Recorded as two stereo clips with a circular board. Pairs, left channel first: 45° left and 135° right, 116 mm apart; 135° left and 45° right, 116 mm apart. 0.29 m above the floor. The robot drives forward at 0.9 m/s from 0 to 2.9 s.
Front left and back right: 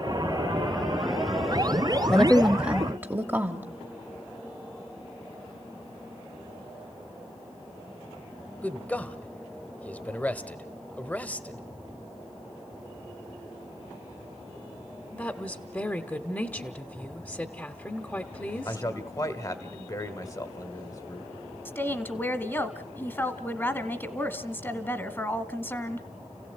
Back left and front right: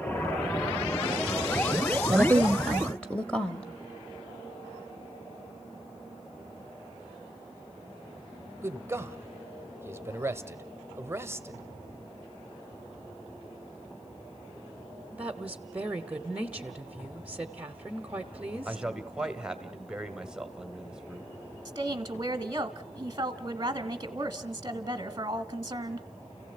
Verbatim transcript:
Whenever you want time to look on. Good God. He has been arrested. Arrested? That was very good-natured of you, said Catherine, quite pleased. I shall be quite happy to bury myself under this roof. Staying to wear the yoke, he felt would rather make it worse instead of better for all concerned.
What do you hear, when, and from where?
2.1 s a woman speaking: 20° right, 1.1 m; by 3.7 s 160° right, 1.1 m
8.6 s a man speaking: 15° right, 0.9 m
15.1 s a woman speaking: 10° left, 0.9 m
18.6 s a man speaking: 30° left, 1.4 m
21.6 s a woman speaking: 15° right, 1.2 m